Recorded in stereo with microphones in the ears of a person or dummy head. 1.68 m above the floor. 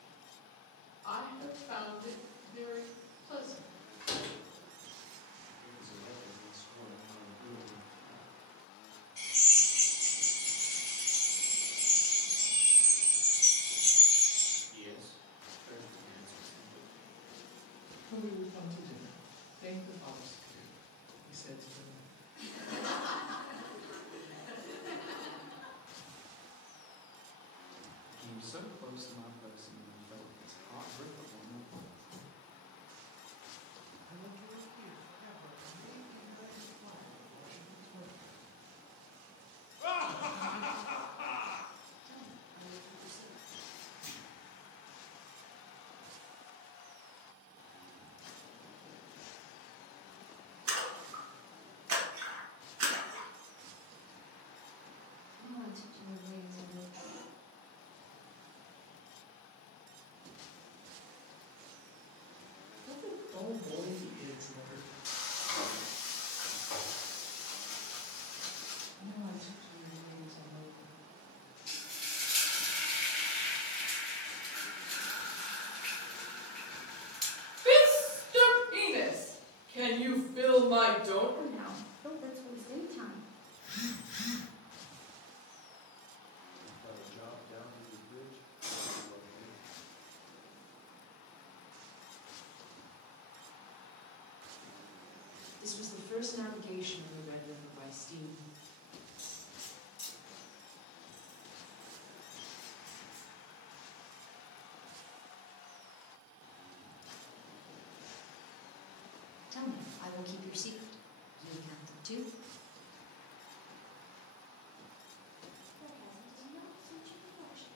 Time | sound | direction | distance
1.0 | a woman speaking | 40° left (ahead or behind) | 1.5 m
4.0 | a door slam | 50° left (ahead or behind) | 1.3 m
5.6 | a man speaking | 60° right (ahead or behind) | 1.0 m
9.2 | a drill | 20° left (ahead or behind) | 0.8 m
14.7 | a man speaking | 80° right | 0.7 m
18.1 | a woman speaking | 85° left | 1.7 m
22.4 | laughter | 90° left | 1.6 m
28.1 | a man speaking | 5° right (ahead or behind) | 0.6 m
31.7 | a squeak | 65° left (ahead or behind) | 1.7 m
34.0 | a man speaking | 35° right (ahead or behind) | 0.7 m
39.8 | laughter | 60° left (ahead or behind) | 0.6 m
42.0 | a woman speaking | 70° right (ahead or behind) | 0.6 m
44.0 | a clunk | 65° left (ahead or behind) | 1.2 m
50.7 | a splash | 85° right | 0.7 m
55.4 | a woman speaking | 15° right (ahead or behind) | 0.9 m
56.9 | a cupboard door | 30° right (ahead or behind) | 0.6 m
62.9 | a woman speaking | 15° right (ahead or behind) | 0.6 m
65.0 | frying | 75° left (ahead or behind) | 0.8 m
69.0 | a woman speaking | 30° right (ahead or behind) | 0.8 m
71.7 | frying | centre (ahead or behind) | 0.8 m
77.7 | a shout | 30° right (ahead or behind) | 1.1 m
81.4 | a woman speaking | 10° right (ahead or behind) | 0.7 m
83.5 | a phone buzzing | 65° left (ahead or behind) | 1.9 m
86.6 | a man speaking | 40° left (ahead or behind) | 0.6 m
88.6 | cutlery clinking | 35° left (ahead or behind) | 1.8 m
95.6 | a woman speaking | 75° left (ahead or behind) | 1.2 m
99.2 | cutlery clinking | 35° left (ahead or behind) | 1.6 m
109.5 | a woman speaking | 75° left (ahead or behind) | 0.6 m
115.8 | a woman speaking | 40° right (ahead or behind) | 0.6 m